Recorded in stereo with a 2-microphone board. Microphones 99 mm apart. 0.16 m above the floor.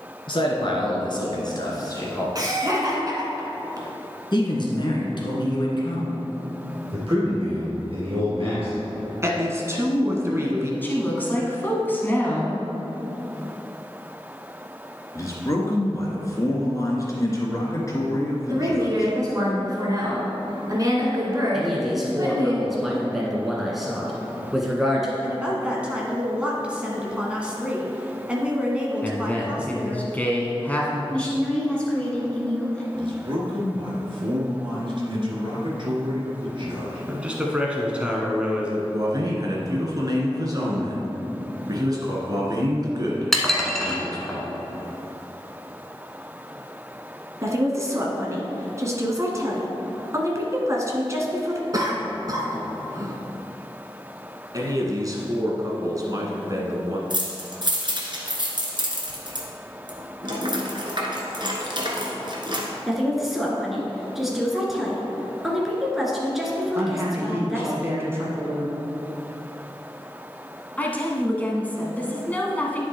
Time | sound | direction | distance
0.3 | a man speaking | 55° left (ahead or behind) | 1.8 m
2.4 | laughter | 35° right (ahead or behind) | 1.7 m
4.3 | a man speaking | 50° left (ahead or behind) | 1.8 m
6.9 | a man speaking | 55° right (ahead or behind) | 3 m
9.2 | a woman speaking | 25° right (ahead or behind) | 1.4 m
10.8 | a woman speaking | 20° left (ahead or behind) | 1.4 m
15.2 | a man speaking | 35° left (ahead or behind) | 1.8 m
18.5 | a woman speaking | 35° right (ahead or behind) | 2 m
21.5 | a man speaking | centre (ahead or behind) | 1.8 m
25.2 | a woman speaking | 10° right (ahead or behind) | 1.4 m
29.0 | a man speaking | 15° left (ahead or behind) | 1.3 m
31.1 | a woman speaking | 10° left (ahead or behind) | 2.0 m
32.9 | a man speaking | 55° right (ahead or behind) | 2.5 m
37.1 | a man speaking | 10° right (ahead or behind) | 1.4 m
38.9 | a man speaking | 40° right (ahead or behind) | 1.7 m
43.3 | dishes clattering | centre (ahead or behind) | 1.2 m
47.4 | a woman speaking | 30° right (ahead or behind) | 1.3 m
51.7 | a cough | 40° right (ahead or behind) | 1.5 m
54.5 | a man speaking | 35° right (ahead or behind) | 1.3 m
57.1 | keys jangling | 50° right (ahead or behind) | 1.3 m
62.9 | a woman speaking | 5° right (ahead or behind) | 1.9 m
66.8 | a man speaking | 25° right (ahead or behind) | 1.7 m
70.8 | a woman speaking | 15° left (ahead or behind) | 1.1 m